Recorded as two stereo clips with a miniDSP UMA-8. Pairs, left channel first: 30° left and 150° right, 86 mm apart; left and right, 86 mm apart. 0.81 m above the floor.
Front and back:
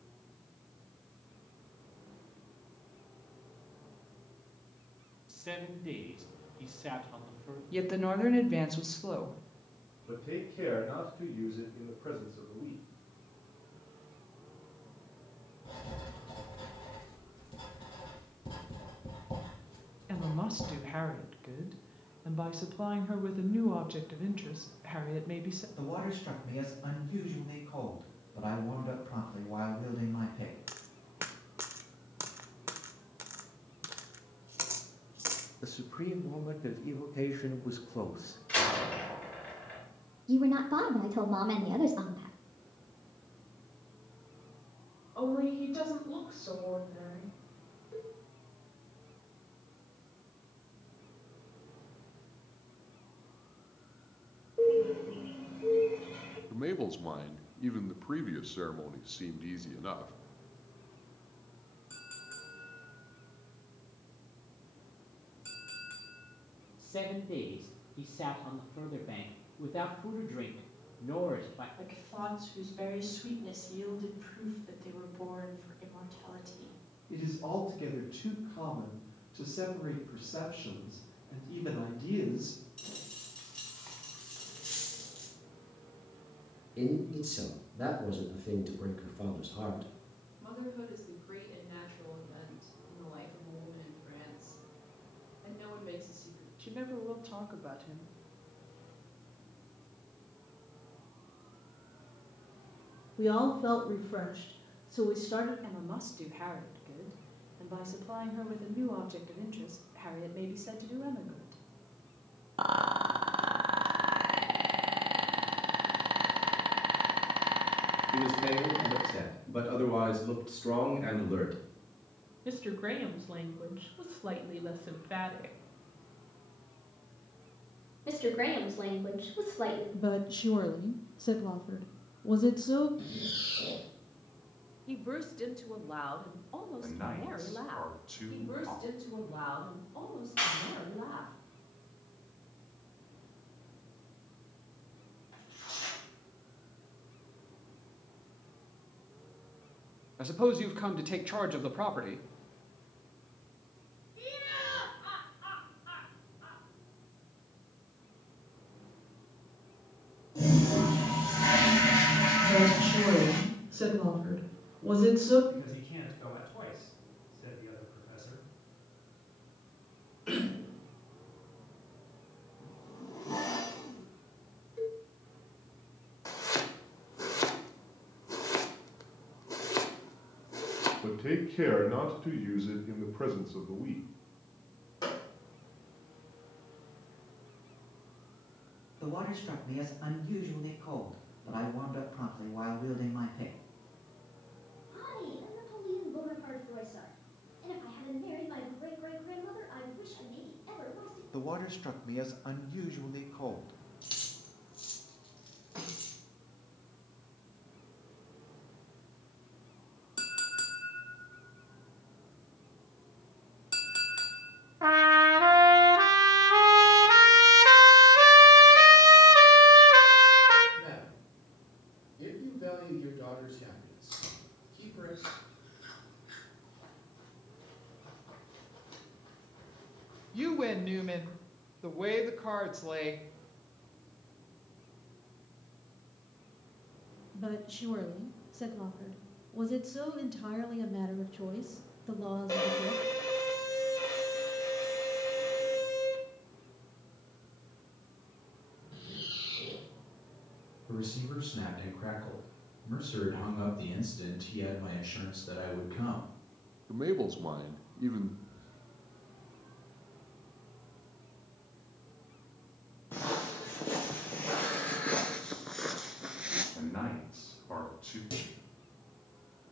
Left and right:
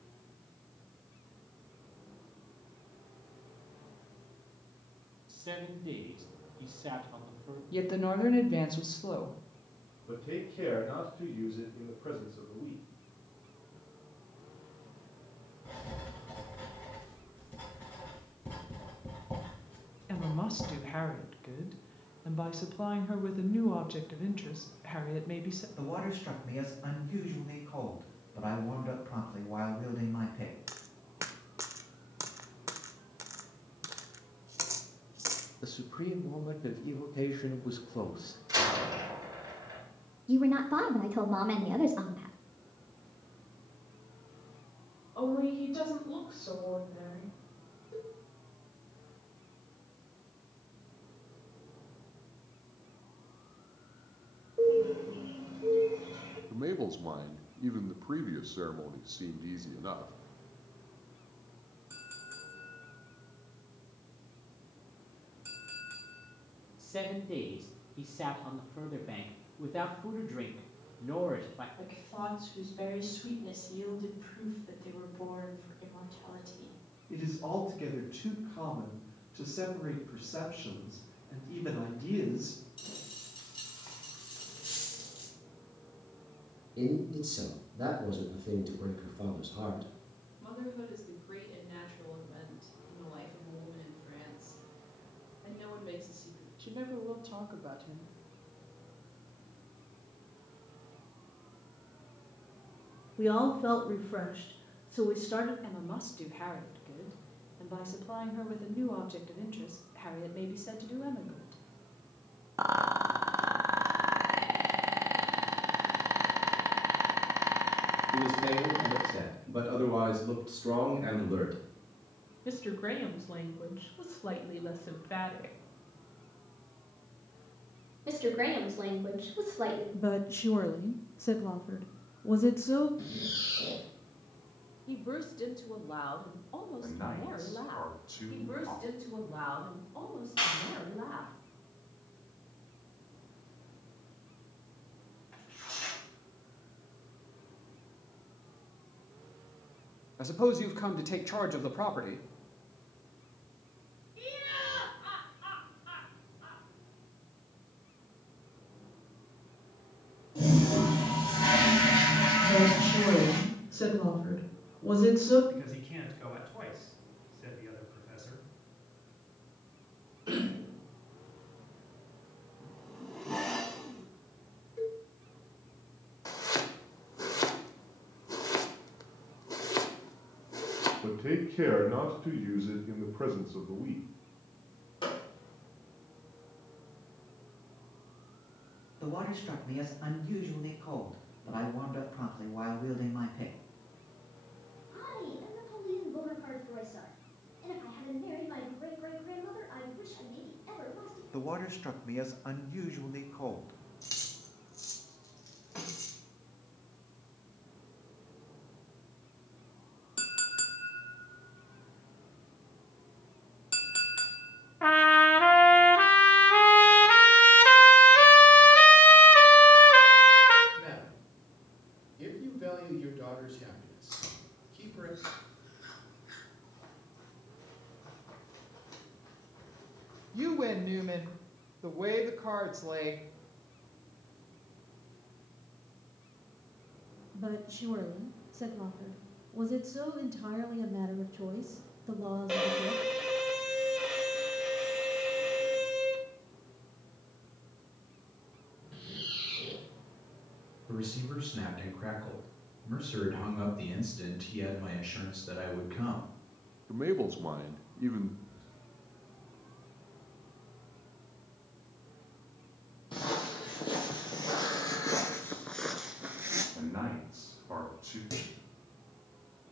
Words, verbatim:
Seven days he sat on the fur. Yet the northern advance was slow. But take care not to use it in the presence of the weak. Emma must do Harriet good, and by supplying her with a new object of interest, Harriet may be set. The water struck me as unusually cold, but I warmed up promptly while wielding my pick. The supreme moment of evocation was close. You were not by when I told Mom and the others all about it. Only he doesn't look so ordinary. To Mabel's mind, even the previous ceremony seemed easy enough. Seven days he sat on the further bank, without food or drink, nourished by like thoughts whose very sweetness yielded proof that they were born for immortality. It is altogether too common to separate perceptions and even ideas. In itself, that wasn't a thing to break her father's heart. Motherhood is the great and natural event in the life of a woman in France, and no one makes a secret. She never will talk about him. We all felt refreshed, so we started. Emma must do Harriet good, and by supplying her with a new object of interest, Harriet may be said to do Emma good. He was pale and upset, but otherwise looked strong and alert. Mister Graham's language was slightly less emphatic. Mister Graham's language was slightly... But surely, said Lawford, was it so? He burst into a loud and almost merry laugh. He burst hot. into a loud and almost merry laugh. I suppose you've come to take charge of the property. Surely, said Lawford. Was it so? Because he can't go at twice, said the other professor. But take care not to use it in the presence of the weak. The water struck me as unusually cold, but I warmed up promptly while wielding my pick. Hi, I'm Napoleon Bonaparte Froissart, and if I hadn't married my great-great-grandmother, I wish I may be everlasting. The water struck me as unusually cold. You win, Newman. The way the cards lay. But surely, said Lawford, was it so entirely a matter of choice, the laws of the book? The receiver snapped and crackled. Mercer had hung up the instant he had my assurance that I would come. To Mabel's mind, even... The nights are too...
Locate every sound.
5.3 s a man speaking: 70° right, 1.2 m
7.7 s a woman speaking: 115° left, 0.9 m
10.1 s a man speaking: 90° left, 4 m
15.7 s writing: 20° left, 4 m
20.1 s a woman speaking: 150° left, 0.9 m
25.8 s a man speaking: 30° left, 4 m
30.7 s a dropped coin: 110° right, 0.5 m
35.6 s a man speaking: 75° left, 0.8 m
38.5 s a door slam: 45° right, 3 m
40.3 s a woman speaking: 155° right, 0.9 m
45.1 s a woman speaking: 90° left, 4 m
47.9 s a cowbell: 95° left, 2.5 m
54.6 s a bird: 45° right, 3 m
56.5 s a man speaking: 55° right, 0.6 m
61.9 s a clink: 30° right, 2 m
66.8 s a man speaking: 5° left, 1.1 m
71.8 s a woman speaking: 120° left, 5 m
77.1 s a man speaking: 30° left, 1.9 m
82.8 s a dropped coin: 110° left, 2.5 m
86.8 s a man speaking: 70° right, 3 m
90.4 s a woman speaking: 90° left, 5 m
96.6 s a woman speaking: 75° right, 1.3 m
103.2 s a woman speaking: 30° left, 0.9 m
105.6 s a woman speaking: 150° left, 1.5 m
112.6 s a rattle: 145° right, 0.6 m
118.1 s a man speaking: 50° right, 2 m
122.5 s a woman speaking: 145° left, 1.3 m
128.1 s a woman speaking: 35° right, 2 m
129.9 s a woman speaking: 40° left, 0.6 m
133.0 s a squeak: 45° left, 3 m
134.9 s a woman speaking: 110° left, 1.0 m
136.8 s a man speaking: 110° left, 1.5 m
138.3 s a woman speaking: 20° left, 3.5 m
140.4 s a clap: 105° left, 5 m
145.3 s tearing paper: 15° left, 3 m
150.2 s a man speaking: 135° left, 0.8 m
154.2 s laughter: 75° left, 5 m
160.3 s a toilet flushing: 75° left, 3.5 m
162.4 s a woman speaking: 145° left, 4 m
165.5 s a man speaking: 5° left, 5 m
170.3 s throat clearing: 55° right, 1.8 m
172.6 s a zipper: 5° left, 0.9 m
174.8 s a cowbell: 140° left, 1.6 m
176.2 s chopping: 65° left, 0.6 m
181.0 s a man speaking: 65° right, 1.0 m
185.0 s a gunshot: 70° left, 1.3 m
189.0 s a man speaking: 65° left, 3.5 m
194.9 s a woman speaking: 45° left, 2 m
201.3 s a man speaking: 40° left, 0.7 m
204.0 s keys jangling: 40° left, 1.1 m
205.8 s a snare drum: 155° left, 2 m
210.2 s a clink: 65° left, 1.1 m
214.8 s a trumpet: 160° left, 0.6 m
220.8 s a man speaking: 5° right, 3.5 m
224.1 s chewing: 45° left, 2.5 m
230.3 s a woman speaking: 70° right, 0.9 m
237.3 s a woman speaking: 65° right, 1.1 m
242.5 s a violin: 10° right, 0.8 m
248.9 s a squeak: 10° left, 3.5 m
250.9 s a man speaking: 5° right, 4 m
256.9 s a man speaking: 140° right, 0.6 m
258.4 s whispering: 85° left, 3.5 m
263.1 s footsteps: 95° left, 2 m; by 266.6 s 90° right, 0.9 m
266.8 s a man speaking: 40° right, 1.6 m
268.3 s a clunk: 45° left, 1.4 m